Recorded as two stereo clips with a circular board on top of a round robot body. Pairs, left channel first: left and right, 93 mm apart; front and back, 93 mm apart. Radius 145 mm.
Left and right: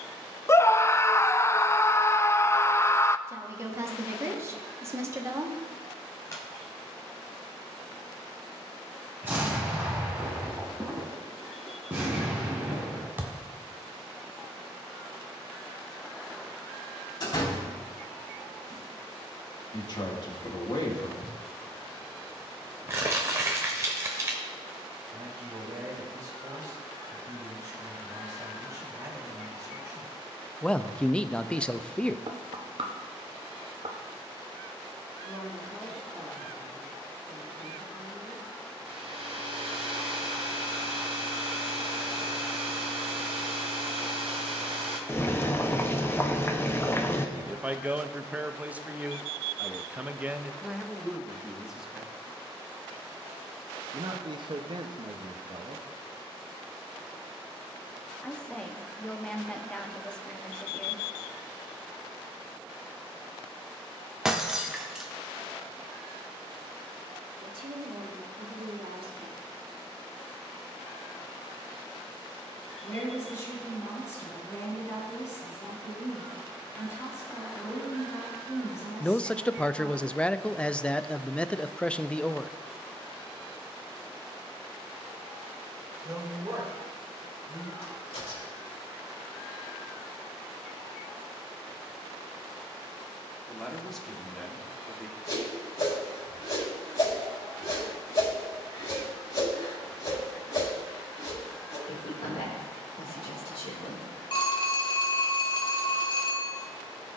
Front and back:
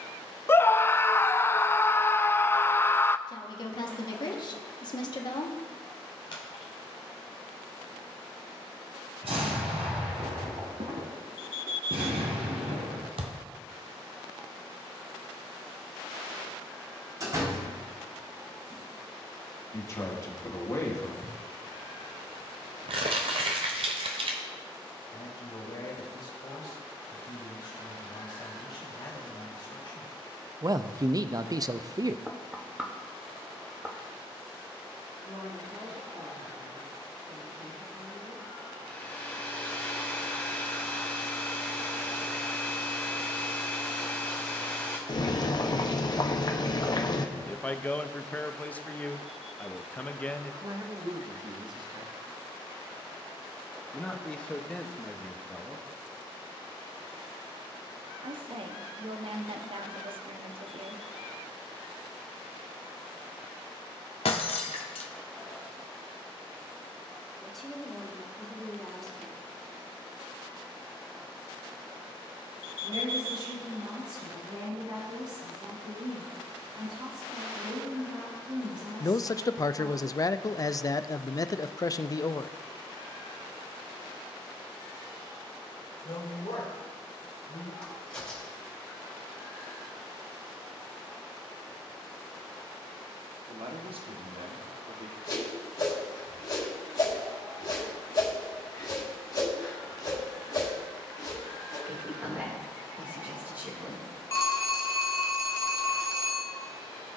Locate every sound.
0.5 s a scream: 50° left, 0.5 m
3.3 s a woman speaking: 30° right, 1.4 m
6.2 s a splash: 35° left, 0.6 m
9.2 s an explosion: 160° right, 1.2 m
13.2 s a thud: 160° right, 0.7 m
17.2 s a door slam: 130° left, 4 m
19.7 s a man speaking: 55° left, 2 m
21.2 s crumpling: 155° right, 0.7 m
25.1 s a man speaking: 35° right, 2.5 m
30.6 s a man speaking: 165° left, 0.6 m
32.3 s knocking: 105° right, 1.0 m
35.2 s a woman speaking: 170° left, 4 m
38.9 s a hair dryer: 70° right, 1.1 m
45.1 s boiling: 30° left, 0.9 m
47.4 s a man speaking: 45° right, 0.7 m
50.6 s a man speaking: 170° right, 1.3 m
53.9 s a man speaking: 75° right, 1.0 m
58.2 s a woman speaking: 170° left, 1.1 m
64.2 s breaking glass: 5° right, 1.0 m
67.4 s a woman speaking: 85° right, 2 m
72.8 s a woman speaking: 150° left, 5 m
79.0 s a man speaking: 15° left, 0.5 m
86.0 s a woman speaking: 30° right, 3 m
87.8 s a crack: 80° left, 4 m
93.5 s a man speaking: 175° left, 1.4 m
95.2 s a whoosh: 45° left, 4 m
101.9 s a woman speaking: 110° left, 2.5 m
104.3 s a phone ringing: 55° left, 1.6 m